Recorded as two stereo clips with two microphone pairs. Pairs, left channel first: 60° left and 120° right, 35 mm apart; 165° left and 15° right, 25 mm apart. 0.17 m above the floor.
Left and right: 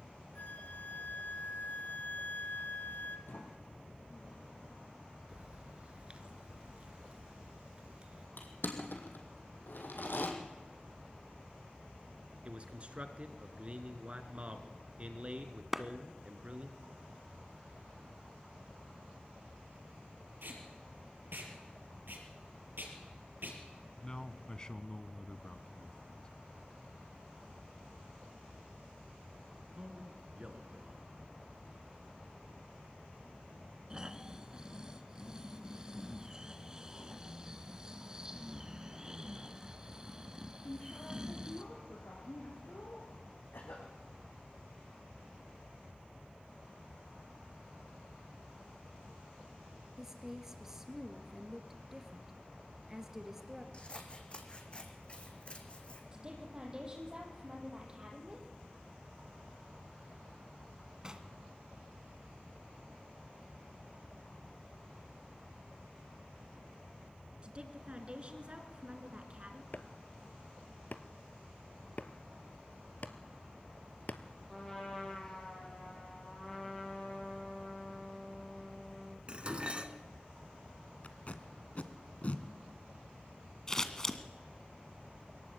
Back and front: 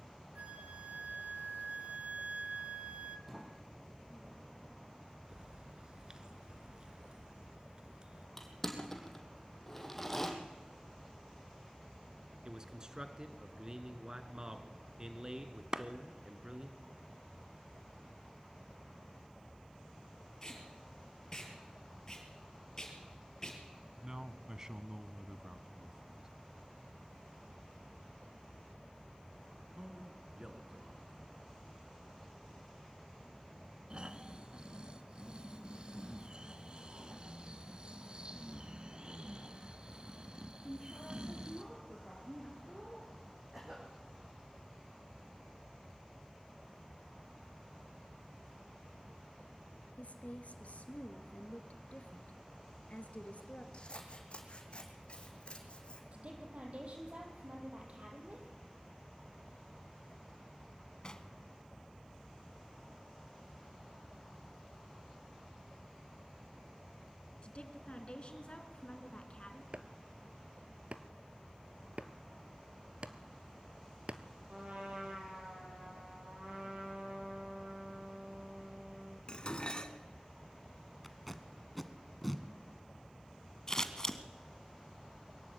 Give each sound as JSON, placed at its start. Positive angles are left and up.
{"t": 0.3, "sound": "a flute", "azimuth_deg": 10, "distance_m": 0.7}
{"t": 3.3, "sound": "a sliding door", "azimuth_deg": 65, "distance_m": 8.0}
{"t": 5.3, "sound": "a bird", "azimuth_deg": -70, "distance_m": 1.3}
{"t": 8.4, "sound": "crushing", "azimuth_deg": 85, "distance_m": 3.0}
{"t": 12.4, "sound": "a man speaking", "azimuth_deg": -75, "distance_m": 1.7}
{"t": 15.7, "sound": "a clap", "azimuth_deg": -40, "distance_m": 1.0}
{"t": 20.4, "sound": "tape being pulled", "azimuth_deg": -130, "distance_m": 4.5}
{"t": 24.0, "sound": "a man speaking", "azimuth_deg": 20, "distance_m": 1.1}
{"t": 29.7, "sound": "a man speaking", "azimuth_deg": -70, "distance_m": 2.0}
{"t": 33.9, "sound": "snoring", "azimuth_deg": -55, "distance_m": 1.1}
{"t": 40.6, "sound": "a woman speaking", "azimuth_deg": 85, "distance_m": 4.0}
{"t": 43.5, "sound": "a cough", "azimuth_deg": 55, "distance_m": 9.0}
{"t": 50.0, "sound": "a woman speaking", "azimuth_deg": 165, "distance_m": 2.5}
{"t": 53.7, "sound": "scissors", "azimuth_deg": 120, "distance_m": 2.5}
{"t": 56.1, "sound": "a woman speaking", "azimuth_deg": -50, "distance_m": 5.5}
{"t": 61.0, "sound": "knocking", "azimuth_deg": -170, "distance_m": 1.3}
{"t": 67.4, "sound": "a woman speaking", "azimuth_deg": -170, "distance_m": 2.5}
{"t": 69.7, "sound": "chopping", "azimuth_deg": 20, "distance_m": 1.0}
{"t": 74.5, "sound": "a trumpet", "azimuth_deg": -15, "distance_m": 5.5}
{"t": 79.3, "sound": "dishes clattering", "azimuth_deg": -165, "distance_m": 1.1}
{"t": 81.0, "sound": "tape being pulled", "azimuth_deg": 80, "distance_m": 1.2}
{"t": 83.7, "sound": "scissors", "azimuth_deg": 125, "distance_m": 1.3}